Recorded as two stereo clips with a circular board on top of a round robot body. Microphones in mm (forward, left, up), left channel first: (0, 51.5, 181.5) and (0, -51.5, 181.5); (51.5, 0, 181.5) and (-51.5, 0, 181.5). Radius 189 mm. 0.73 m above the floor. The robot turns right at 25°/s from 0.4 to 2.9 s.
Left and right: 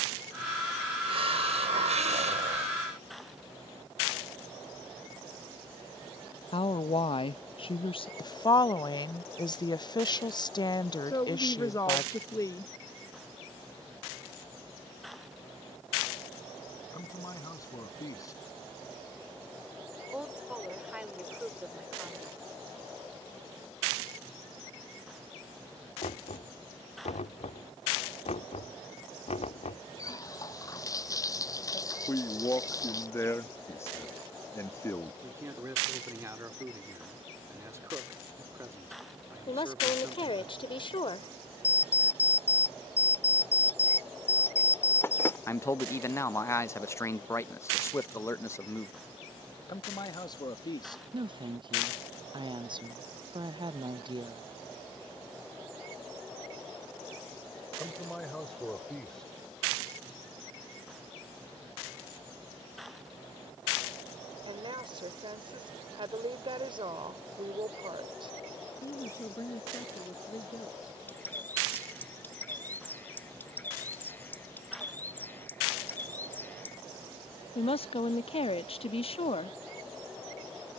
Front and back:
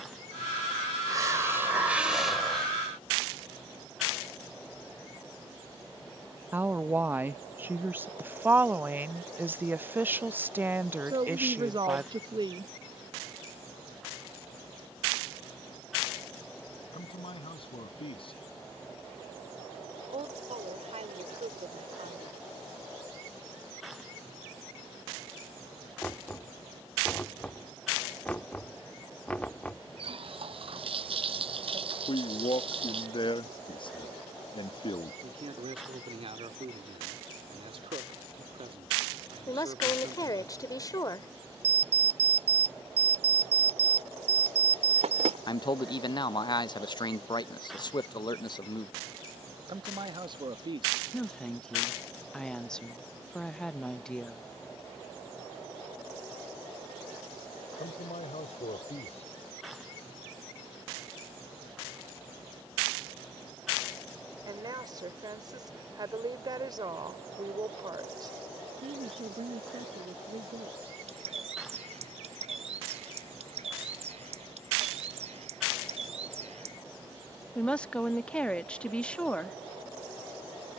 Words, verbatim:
How or why choosers the following is the official standard so issued we resolve by to flee. Come to my house for a feast. Old scholar highly approved of my conduct. We walked in there, he said, and filled. We can't risk opening out our food again. And as cook, be present. We must go in the carriage to be sure. I'm told that even now my eyes have a strange brightness, a swift alertness of movement. Come to my house for a feast. No, thank you, I answered, for I had an idea. Come to my house for a feast. And now, Sir Francis, I believe that is all. We will part. He who shall bring a statue with three goats. We must go in the carriage, to be sure.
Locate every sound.
1.1 s a hiss: 125° right; by 2.8 s 80° right
6.5 s a woman speaking: 110° left
8.2 s a woman speaking: 115° left
11.1 s a woman speaking: 145° left
16.9 s a man speaking: 35° left
20.1 s a woman speaking: 170° right
26.0 s knocking: 80° left
30.0 s a running tap: 150° left
32.1 s a man speaking: 30° left
35.2 s a man speaking: 155° right
39.5 s a woman speaking: 55° left
41.6 s an alarm clock: 160° left
45.5 s a man speaking: 35° left
49.7 s a man speaking: 140° left
51.1 s a woman speaking: 80° right
57.8 s a man speaking: 5° left
64.5 s a woman speaking: 130° right
68.8 s a woman speaking: 150° left
71.1 s a bird: 165° left
77.5 s a woman speaking: 80° left